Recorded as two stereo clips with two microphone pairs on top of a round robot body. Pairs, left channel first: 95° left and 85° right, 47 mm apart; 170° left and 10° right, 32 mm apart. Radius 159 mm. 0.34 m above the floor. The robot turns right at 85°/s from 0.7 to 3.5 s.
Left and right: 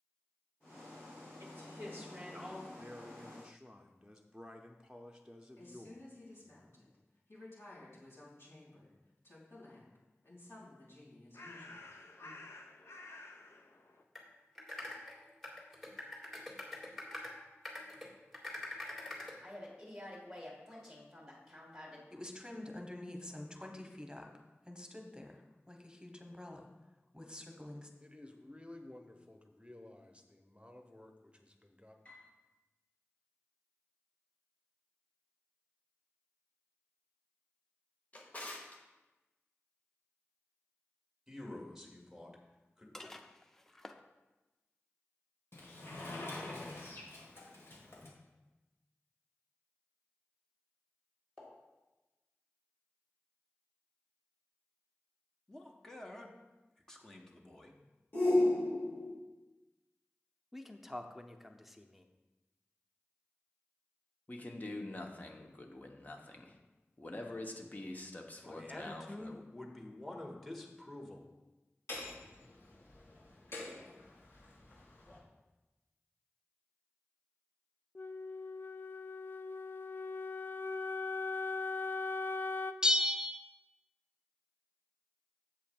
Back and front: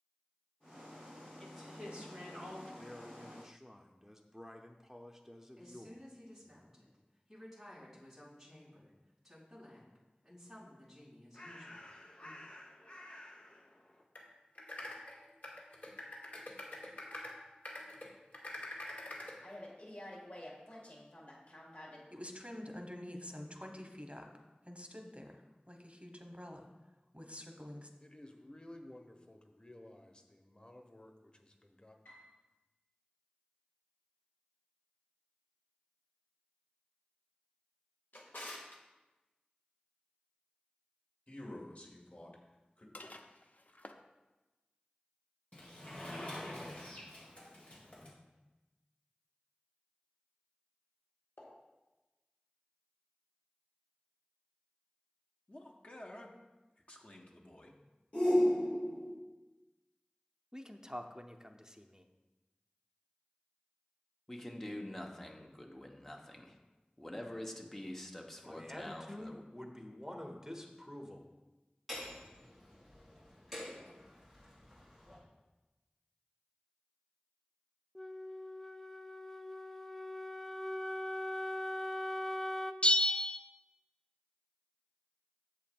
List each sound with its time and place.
1.4 s a woman speaking: 90° right, 2.5 m; by 2.7 s 15° left, 2.5 m
2.8 s a man speaking: 90° right, 0.9 m; by 6.6 s 25° right, 0.9 m
5.6 s a woman speaking: 75° left, 4 m
11.3 s a bird: 115° left, 0.9 m
14.2 s typing on a keyboard: 175° right, 2 m
19.4 s a woman speaking: 165° right, 2.5 m
22.1 s a woman speaking: 15° right, 1.3 m
28.0 s a man speaking: 130° right, 1.1 m
32.0 s a piano: 160° left, 3.5 m
38.1 s a drawer: 155° left, 1.2 m
41.3 s a man speaking: 165° right, 2 m
43.0 s dishes clattering: 175° left, 0.7 m
45.5 s a sliding door: 125° left, 2.0 m
51.4 s a pop: straight behind, 3 m
55.5 s a man speaking: 165° left, 1.2 m
58.1 s a shout: 120° left, 2 m
60.5 s a man speaking: straight ahead, 0.9 m
64.3 s a man speaking: 85° left, 1.2 m
68.4 s a man speaking: 10° left, 1.5 m
71.9 s hammering: 80° left, 4.5 m
78.0 s a flute: 80° left, 0.6 m
82.8 s a bell: 140° right, 0.6 m